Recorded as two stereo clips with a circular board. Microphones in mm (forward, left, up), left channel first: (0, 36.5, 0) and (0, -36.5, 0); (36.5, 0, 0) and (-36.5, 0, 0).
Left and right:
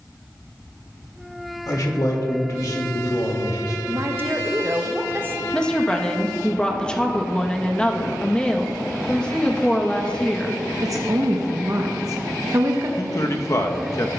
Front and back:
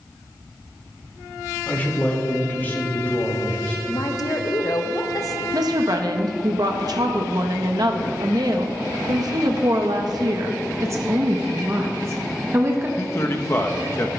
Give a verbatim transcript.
I should like you to see the drawings. My dear Udo, what does... Mister Brennan, he brought the chocolate one and another, a mail, from Singapore last year. It's only for months. And we've got... thirty-five, kept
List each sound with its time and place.
1.7 s a man speaking: 60° left, 1.7 m
3.9 s a woman speaking: 30° right, 0.7 m
5.5 s a woman speaking: 165° left, 0.8 m
10.8 s a woman speaking: 130° right, 0.8 m
13.0 s a man speaking: 50° left, 0.8 m